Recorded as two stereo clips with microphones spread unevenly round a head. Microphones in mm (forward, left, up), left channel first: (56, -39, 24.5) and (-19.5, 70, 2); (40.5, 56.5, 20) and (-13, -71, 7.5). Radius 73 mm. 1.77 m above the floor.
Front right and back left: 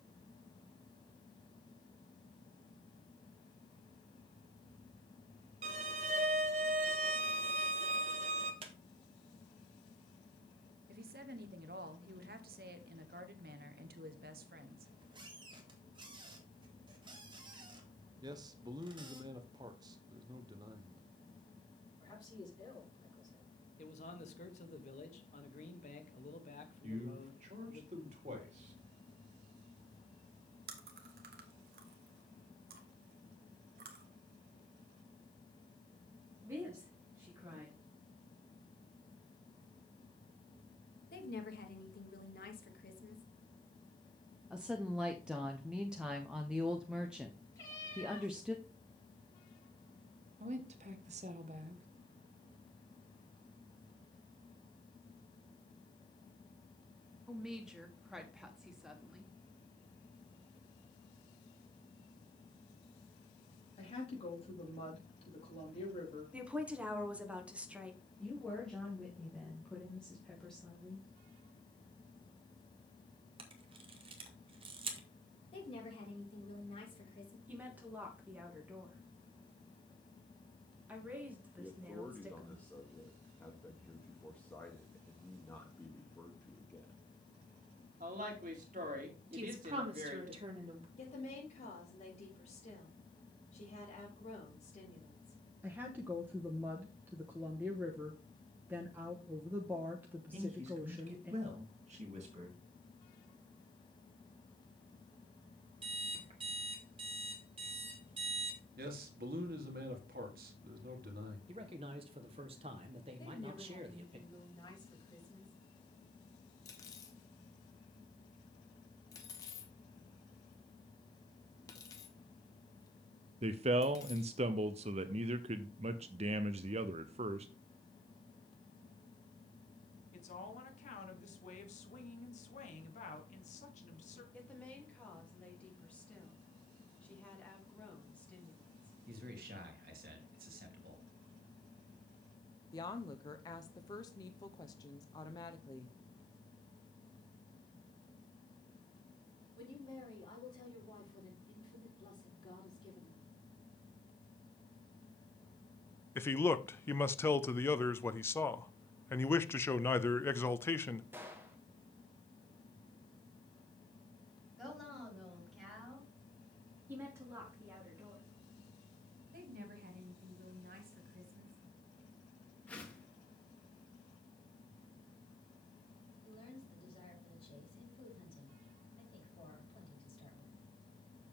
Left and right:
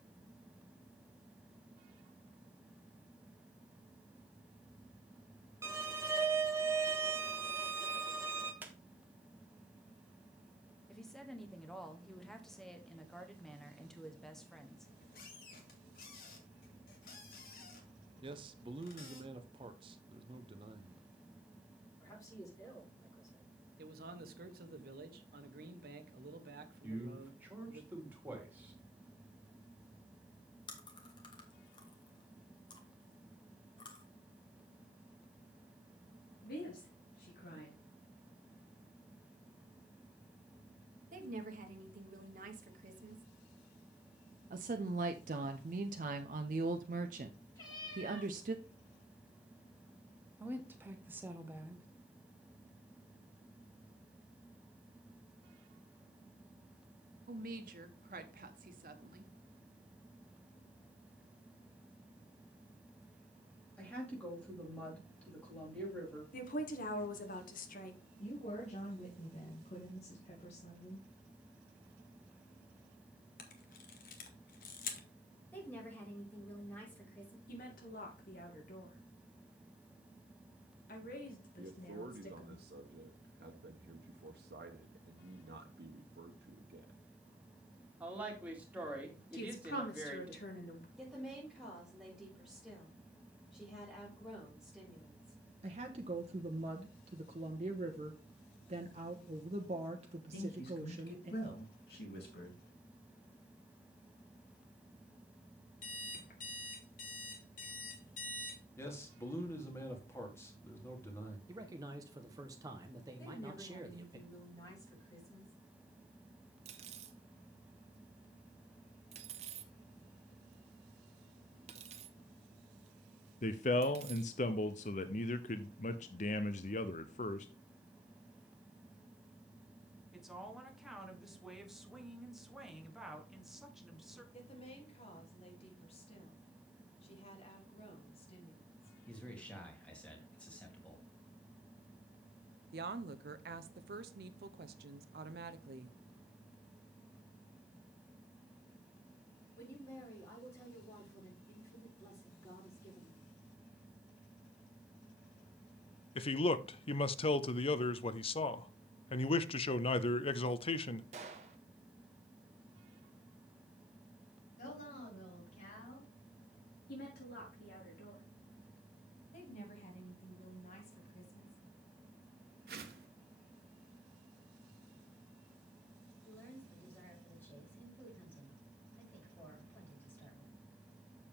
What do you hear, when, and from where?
5.6 s a violin: 175° left, 1.2 m
8.6 s a squeak: 170° left, 0.8 m
10.9 s a woman speaking: 155° left, 1.0 m
14.8 s a squeak: 70° left, 2 m
18.2 s a man speaking: 170° right, 0.7 m
22.0 s a man speaking: straight ahead, 6 m
23.8 s a man speaking: 95° right, 1.3 m
26.8 s a man speaking: 170° left, 2 m
30.7 s chewing: 125° left, 1.3 m
36.4 s a woman speaking: 55° left, 2.5 m
41.1 s a woman speaking: 85° right, 1.6 m
44.5 s a woman speaking: 150° right, 0.6 m
47.5 s a cat meowing: 10° left, 6.5 m
50.4 s a woman speaking: 170° left, 1.1 m
57.3 s a woman speaking: 145° right, 1.3 m
63.8 s a woman speaking: 15° right, 4.5 m
66.3 s a woman speaking: 45° left, 1.6 m
68.2 s a woman speaking: 25° left, 2 m
73.4 s a camera shutter: 75° left, 1.5 m
75.5 s a woman speaking: 10° right, 4.5 m
77.5 s a woman speaking: 45° left, 3 m
81.6 s a man speaking: 130° right, 1.2 m
88.0 s a woman speaking: 165° left, 2 m
89.3 s a woman speaking: 75° left, 2.5 m
91.0 s a woman speaking: 20° right, 4.5 m
95.6 s a woman speaking: 155° right, 1.0 m
100.3 s a man speaking: 85° left, 3 m
105.8 s an alarm clock: 75° left, 2 m
108.8 s a man speaking: 140° left, 1.8 m
111.5 s a man speaking: straight behind, 1.0 m
113.2 s a woman speaking: straight ahead, 3.5 m
116.7 s cutlery clinking: 95° right, 1.0 m
123.4 s a man speaking: 85° left, 0.5 m
130.1 s a woman speaking: 25° right, 1.6 m
134.3 s a woman speaking: 20° left, 3 m
139.1 s a man speaking: 150° left, 2.5 m
142.7 s a woman speaking: 115° right, 0.7 m
149.6 s a woman speaking: 5° left, 6 m
156.2 s a man speaking: 15° left, 0.6 m
161.1 s a gunshot: 160° right, 0.8 m
164.6 s a woman speaking: 35° left, 5 m
166.9 s a woman speaking: 55° left, 4.5 m
169.3 s a woman speaking: 115° left, 2.5 m
172.7 s a whoosh: 130° right, 1.2 m
176.2 s a woman speaking: 5° right, 5.5 m